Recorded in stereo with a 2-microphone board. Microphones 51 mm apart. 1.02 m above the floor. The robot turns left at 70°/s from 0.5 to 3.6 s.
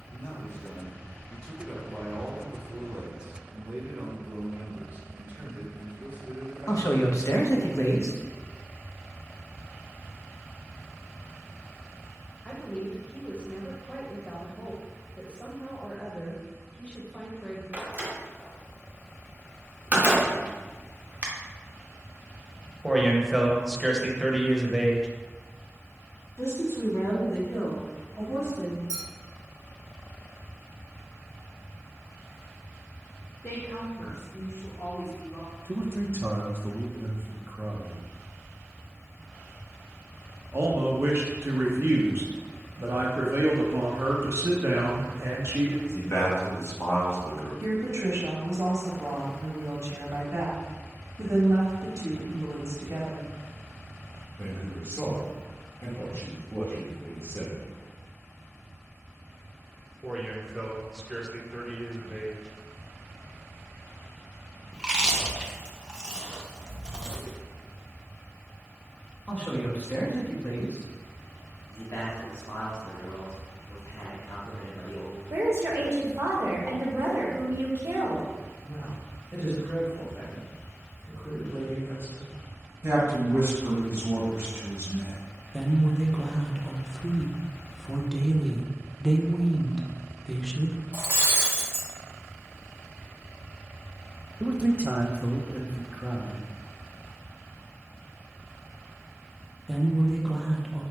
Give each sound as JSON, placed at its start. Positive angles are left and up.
{"t": 0.1, "sound": "a man speaking", "azimuth_deg": 90, "distance_m": 0.8}
{"t": 6.7, "sound": "a man speaking", "side_deg": 75, "distance_m": 0.6}
{"t": 12.4, "sound": "a woman speaking", "side_deg": 20, "distance_m": 0.9}
{"t": 17.7, "sound": "a door slam", "side_deg": -35, "distance_m": 0.7}
{"t": 22.8, "sound": "a man speaking", "side_deg": -5, "distance_m": 0.7}
{"t": 26.4, "sound": "a woman speaking", "side_deg": 70, "distance_m": 1.4}
{"t": 28.9, "sound": "a clink", "side_deg": 75, "distance_m": 1.6}
{"t": 33.4, "sound": "a woman speaking", "side_deg": 65, "distance_m": 0.9}
{"t": 35.6, "sound": "a man speaking", "side_deg": -40, "distance_m": 0.6}
{"t": 40.5, "sound": "a man speaking", "side_deg": -50, "distance_m": 0.8}
{"t": 45.9, "sound": "a man speaking", "side_deg": 60, "distance_m": 1.2}
{"t": 47.6, "sound": "a woman speaking", "side_deg": -70, "distance_m": 1.2}
{"t": 54.4, "sound": "a man speaking", "side_deg": 65, "distance_m": 1.3}
{"t": 60.0, "sound": "a man speaking", "side_deg": 0, "distance_m": 0.9}
{"t": 64.7, "sound": "chewing", "side_deg": -15, "distance_m": 0.6}
{"t": 69.3, "sound": "a man speaking", "side_deg": 25, "distance_m": 0.9}
{"t": 71.7, "sound": "a man speaking", "side_deg": 70, "distance_m": 1.2}
{"t": 75.3, "sound": "a woman speaking", "side_deg": -55, "distance_m": 1.0}
{"t": 78.6, "sound": "a woman speaking", "side_deg": 60, "distance_m": 1.6}
{"t": 82.8, "sound": "a man speaking", "side_deg": -55, "distance_m": 1.4}
{"t": 85.5, "sound": "a woman speaking", "side_deg": -5, "distance_m": 0.6}
{"t": 90.9, "sound": "breaking glass", "side_deg": -40, "distance_m": 0.7}
{"t": 94.4, "sound": "a man speaking", "side_deg": -30, "distance_m": 0.5}
{"t": 99.7, "sound": "a woman speaking", "side_deg": -10, "distance_m": 0.6}